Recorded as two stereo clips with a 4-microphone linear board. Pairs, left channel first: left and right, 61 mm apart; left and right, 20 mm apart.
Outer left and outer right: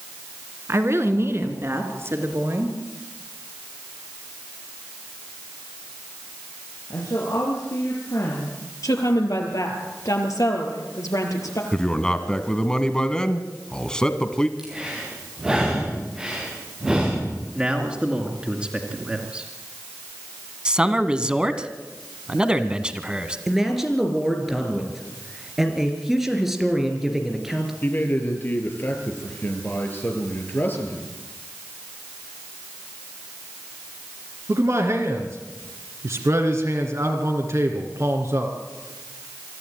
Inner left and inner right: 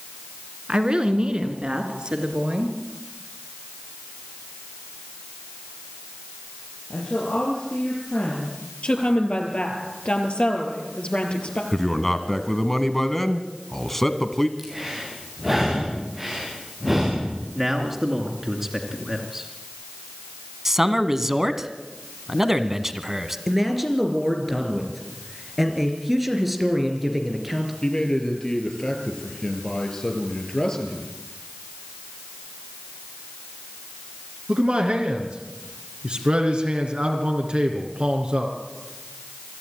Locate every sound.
0.7 s a woman speaking: 45° right (ahead or behind), 2.5 m; by 2.8 s 40° right (ahead or behind), 3 m
6.9 s a woman speaking: 50° left (ahead or behind), 5 m
8.8 s a woman speaking: 70° left (ahead or behind), 3.5 m
11.7 s a man speaking: 15° left (ahead or behind), 1.4 m
14.6 s breathing: 10° right (ahead or behind), 5 m
17.5 s a man speaking: 15° right (ahead or behind), 2.5 m
20.6 s a man speaking: 15° right (ahead or behind), 1.2 m
23.5 s a man speaking: 5° right (ahead or behind), 3.5 m
27.8 s a man speaking: 30° left (ahead or behind), 4 m
34.5 s a man speaking: 60° right (ahead or behind), 2.5 m